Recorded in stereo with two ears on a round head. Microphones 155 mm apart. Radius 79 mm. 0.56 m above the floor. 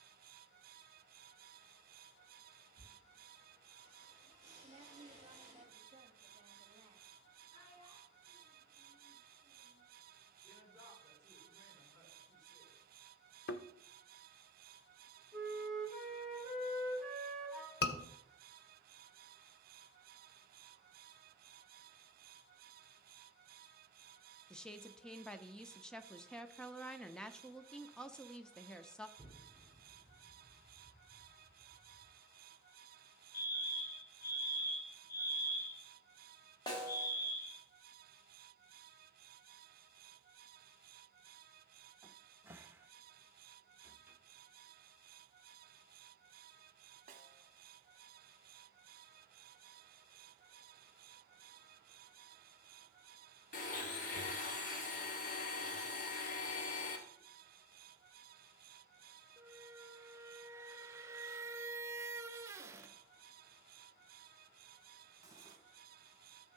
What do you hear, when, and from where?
2.8 s a squeak: 45° left (ahead or behind), 7 m
4.6 s a woman speaking: 35° right (ahead or behind), 1.2 m
7.5 s a child speaking: 30° left (ahead or behind), 3 m
10.4 s a woman speaking: 25° left (ahead or behind), 6 m
13.5 s a thud: 65° left (ahead or behind), 0.7 m
15.3 s a flute: centre (ahead or behind), 1.6 m
17.8 s a scream: 70° left (ahead or behind), 1.7 m
24.5 s a woman speaking: 5° left (ahead or behind), 0.6 m
29.2 s an explosion: 10° left (ahead or behind), 1.6 m
33.3 s a fire alarm: 55° left (ahead or behind), 5 m
36.7 s a snare drum: 25° left (ahead or behind), 2 m
42.0 s a cupboard door: 15° right (ahead or behind), 0.7 m
47.1 s a snare drum: 40° right (ahead or behind), 1.1 m
53.5 s a blender: 50° left (ahead or behind), 1.6 m
59.4 s a squeak: 15° right (ahead or behind), 0.5 m
65.2 s cutlery clinking: 25° right (ahead or behind), 2.5 m